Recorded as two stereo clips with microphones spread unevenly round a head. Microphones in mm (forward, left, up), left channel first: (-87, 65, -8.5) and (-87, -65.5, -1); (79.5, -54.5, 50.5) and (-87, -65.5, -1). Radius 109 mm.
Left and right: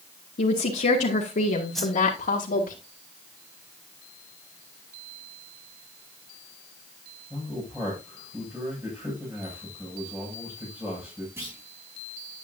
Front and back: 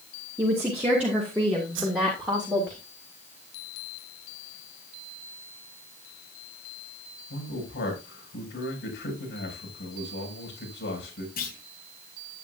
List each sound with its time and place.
0.4 s a woman speaking: 105° left, 2 m; by 2.8 s 95° left, 3 m
1.8 s a whoosh: straight behind, 2 m
7.3 s a man speaking: 10° right, 7 m
11.4 s a clunk: 15° right, 3.5 m